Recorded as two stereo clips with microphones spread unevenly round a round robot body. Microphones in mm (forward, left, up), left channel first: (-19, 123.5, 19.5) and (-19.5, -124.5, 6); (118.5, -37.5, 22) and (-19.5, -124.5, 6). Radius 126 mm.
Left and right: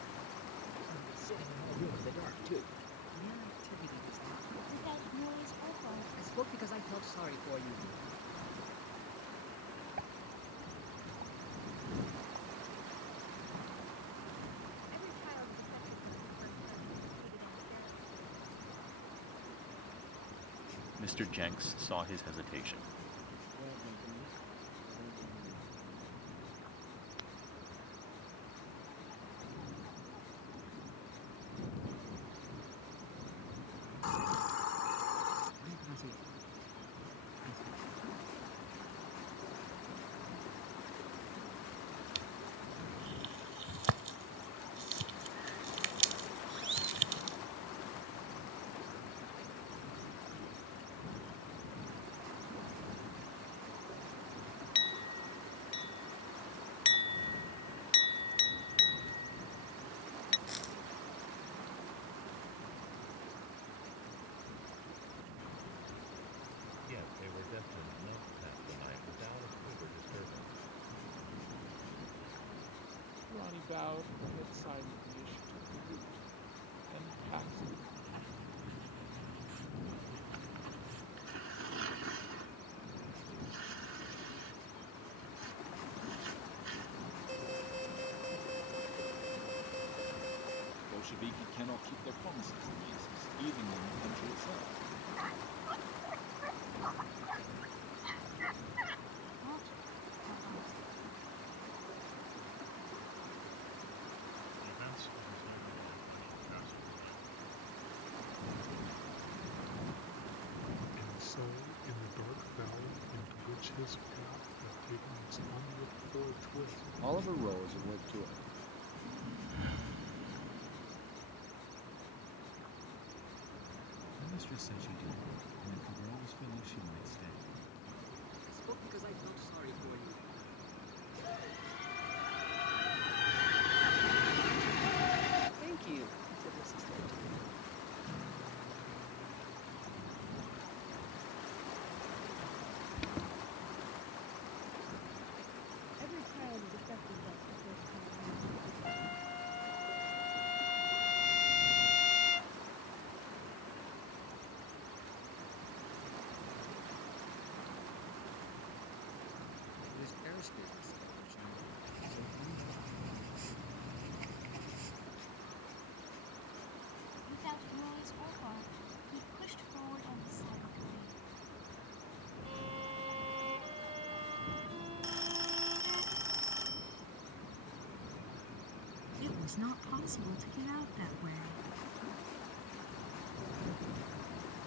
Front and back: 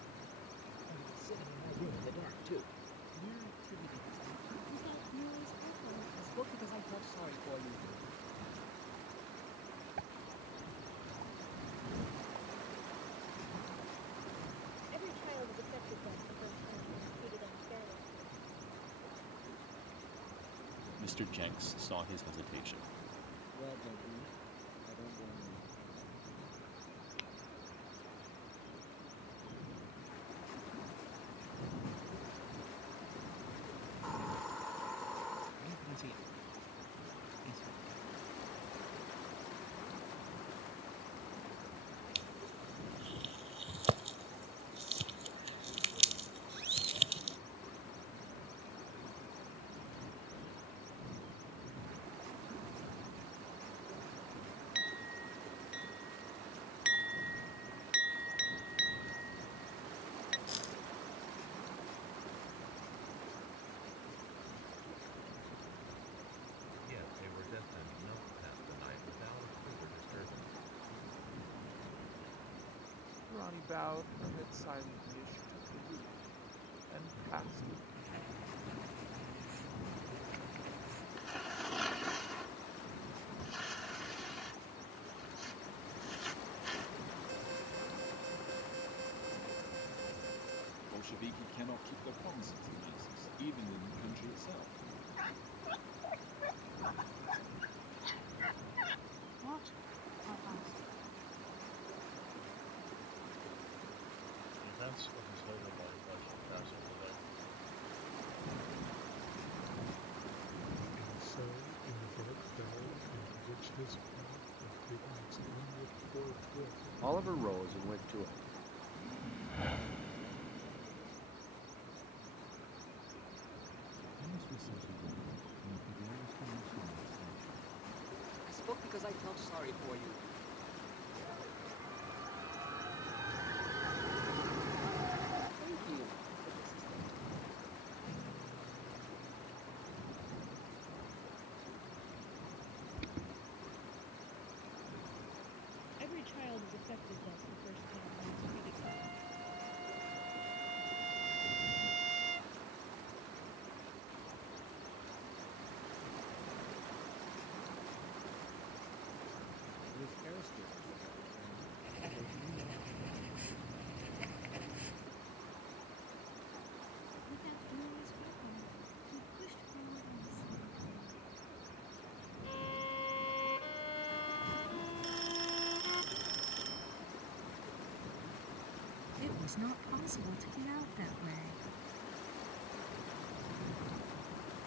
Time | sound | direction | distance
0.9 | a man speaking | 50° left | ?
3.1 | a man speaking | 70° left | ?
4.7 | a woman speaking | 70° left | ?
6.2 | a man speaking | 70° left | ?
10.0 | a pop | 145° right | ?
14.9 | a woman speaking | 105° right | ?
21.0 | a man speaking | 170° right | ?
23.6 | a man speaking | 30° right | ?
27.2 | breaking glass | 15° right | ?
33.9 | a hiss | 120° left | ?
35.6 | a man speaking | 10° right | ?
42.1 | crushing | 95° right | ?
46.5 | a siren | 135° right | ?
54.8 | a clink | 145° left | ?
60.5 | a dropped coin | 5° left | ?
66.9 | a man speaking | 145° right | ?
73.3 | a woman speaking | 115° right | ?
77.9 | writing | 120° right | ?
81.2 | tearing paper | 60° right | ?
87.3 | an alarm | 155° right | ?
90.8 | a man speaking | 35° left | ?
95.2 | a squeak | 5° right | ?
99.4 | a woman speaking | 65° right | ?
104.6 | a man speaking | 90° right | ?
111.0 | a man speaking | 70° left | ?
117.0 | a man speaking | 100° right | ?
119.0 | a whoosh | 50° right | ?
124.2 | a man speaking | 140° left | ?
128.5 | a man speaking | 60° right | ?
131.2 | a scream | 140° left | ?
135.6 | a woman speaking | 175° right | ?
138.0 | a guitar | straight ahead | ?
143.0 | an alarm | straight behind | ?
146.0 | a woman speaking | 10° right | ?
148.8 | a trumpet | 150° left | ?
159.9 | a man speaking | 125° left | ?
161.8 | writing | 65° right | ?
167.3 | a woman speaking | 85° left | ?
172.4 | a violin | 20° right | ?
175.0 | a phone ringing | 170° right | ?
179.2 | a woman speaking | 130° right | ?